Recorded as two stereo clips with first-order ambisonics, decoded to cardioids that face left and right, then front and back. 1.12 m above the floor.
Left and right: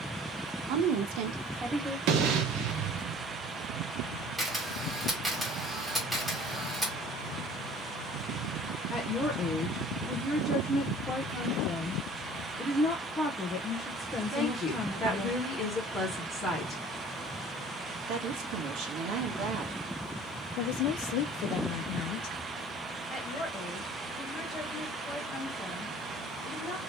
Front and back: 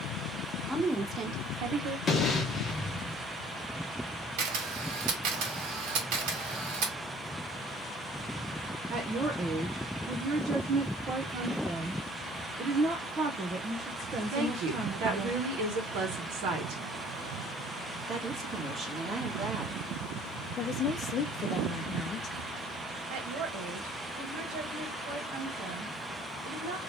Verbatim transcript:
On the instant, heavy breath. At your age, with your judgment quite unformed, it is not proper that you should spend so much time. Thank you. That really is a pleasant sight. That is promotion, and I am glad. There was no sleep for them that night. At your age, with your judgment quite unformed, it is not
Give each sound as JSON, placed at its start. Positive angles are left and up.
{"t": 0.7, "sound": "a woman speaking", "azimuth_deg": -90, "distance_m": 0.8}
{"t": 2.1, "sound": "an explosion", "azimuth_deg": -75, "distance_m": 0.8}
{"t": 4.4, "sound": "a camera shutter", "azimuth_deg": -175, "distance_m": 1.6}
{"t": 8.9, "sound": "a woman speaking", "azimuth_deg": 150, "distance_m": 0.7}
{"t": 14.3, "sound": "a woman speaking", "azimuth_deg": 170, "distance_m": 1.8}
{"t": 18.1, "sound": "a woman speaking", "azimuth_deg": -125, "distance_m": 1.1}
{"t": 20.6, "sound": "a woman speaking", "azimuth_deg": 65, "distance_m": 0.6}
{"t": 23.1, "sound": "a woman speaking", "azimuth_deg": 175, "distance_m": 1.8}